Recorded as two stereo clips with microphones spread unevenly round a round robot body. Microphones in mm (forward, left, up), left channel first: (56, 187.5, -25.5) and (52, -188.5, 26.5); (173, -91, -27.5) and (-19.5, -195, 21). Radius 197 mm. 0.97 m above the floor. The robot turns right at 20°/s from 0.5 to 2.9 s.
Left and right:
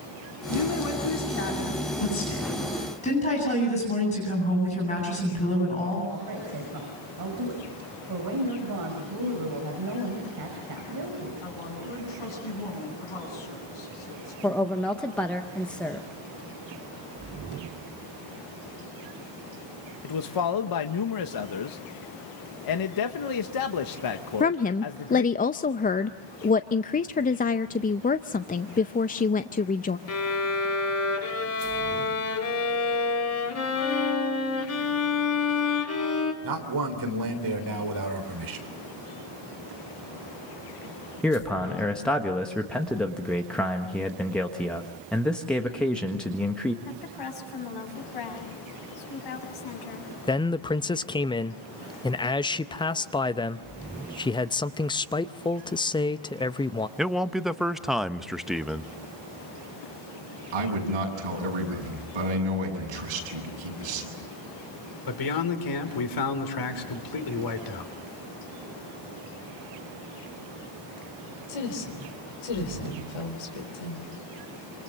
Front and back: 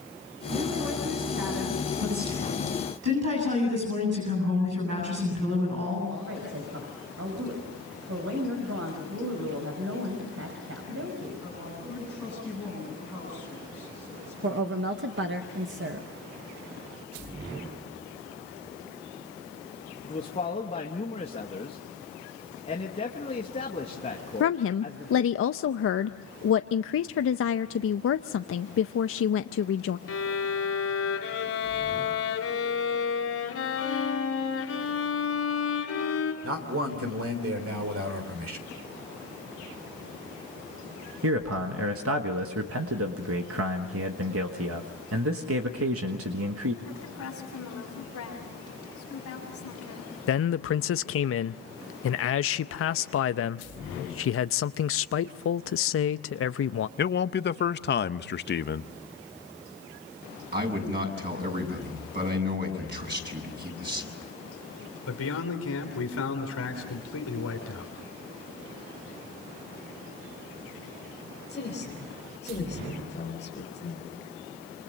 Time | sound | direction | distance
0.5 | a woman speaking | 130° left | 2.5 m
2.0 | a woman speaking | 145° left | 8.5 m
6.1 | a woman speaking | 140° right | 5.5 m
11.4 | a woman speaking | 120° left | 9 m
14.4 | a woman speaking | 170° left | 0.9 m
20.0 | a man speaking | 85° left | 1.0 m
24.4 | a woman speaking | 20° left | 0.5 m
30.1 | a violin | 40° left | 2.5 m
36.4 | a man speaking | 135° right | 3.5 m
41.2 | a man speaking | 170° left | 1.3 m
46.9 | a woman speaking | 65° left | 6.5 m
50.3 | a man speaking | 10° left | 0.6 m
57.0 | a man speaking | straight ahead | 0.9 m
60.5 | a man speaking | 110° right | 7.5 m
65.1 | a man speaking | 60° left | 3.5 m
71.5 | a woman speaking | 100° left | 3.5 m